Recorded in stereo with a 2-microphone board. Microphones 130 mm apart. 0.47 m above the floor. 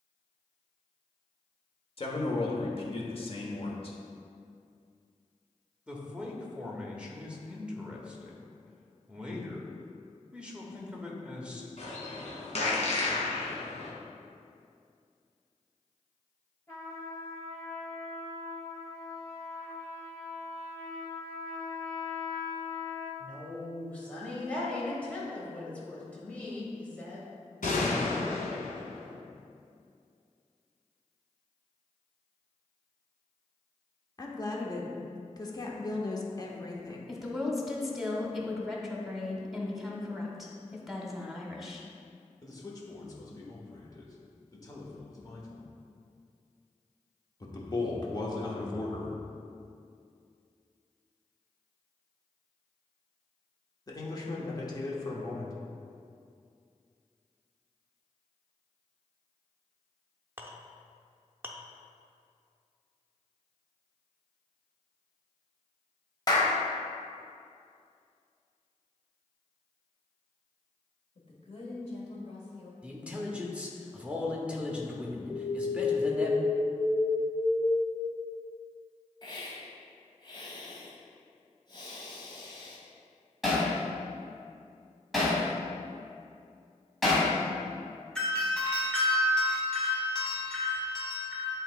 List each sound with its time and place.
2.0 s a man speaking: 45° left (ahead or behind), 1.1 m
5.9 s a man speaking: 10° right (ahead or behind), 1.1 m
11.8 s a bird: 55° left (ahead or behind), 1.7 m
16.7 s a trumpet: 20° left (ahead or behind), 1.8 m
23.2 s a woman speaking: 10° left (ahead or behind), 2 m
27.6 s a gunshot: 90° left, 1.3 m
34.2 s a woman speaking: 30° left (ahead or behind), 0.8 m
37.1 s a woman speaking: centre (ahead or behind), 1.2 m
42.4 s a man speaking: 30° left (ahead or behind), 1.4 m
47.4 s a man speaking: 30° left (ahead or behind), 1.0 m
53.9 s a man speaking: 30° left (ahead or behind), 1.1 m
60.4 s a clink: 15° right (ahead or behind), 0.6 m
66.3 s a clap: 30° left (ahead or behind), 1.6 m
71.2 s a woman speaking: 50° left (ahead or behind), 1.6 m
72.8 s a man speaking: 10° right (ahead or behind), 1.0 m
75.3 s an alarm: 5° left (ahead or behind), 1.2 m
79.2 s a hiss: 35° left (ahead or behind), 1.3 m
83.4 s hammering: centre (ahead or behind), 2 m
88.2 s a doorbell: 5° left (ahead or behind), 1.6 m